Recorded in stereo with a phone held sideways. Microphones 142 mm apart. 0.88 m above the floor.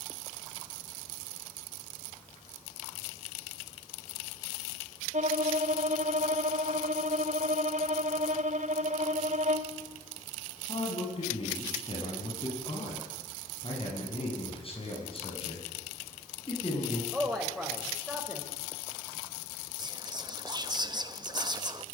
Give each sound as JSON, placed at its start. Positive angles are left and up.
{"t": 5.1, "sound": "a violin", "side_deg": -55, "distance_m": 1.4}
{"t": 10.7, "sound": "a man speaking", "side_deg": 40, "distance_m": 9.0}
{"t": 17.1, "sound": "a man speaking", "side_deg": 0, "distance_m": 4.0}
{"t": 19.8, "sound": "whispering", "side_deg": -30, "distance_m": 1.4}